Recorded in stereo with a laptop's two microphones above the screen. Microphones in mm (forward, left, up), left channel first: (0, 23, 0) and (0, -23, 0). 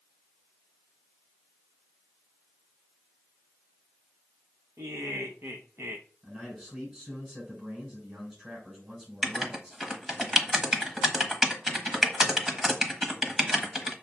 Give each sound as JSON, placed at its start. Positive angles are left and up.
{"t": 4.8, "sound": "laughter", "side_deg": -75, "distance_m": 1.6}
{"t": 6.2, "sound": "a man speaking", "side_deg": -20, "distance_m": 5.5}
{"t": 9.2, "sound": "writing", "side_deg": -10, "distance_m": 1.0}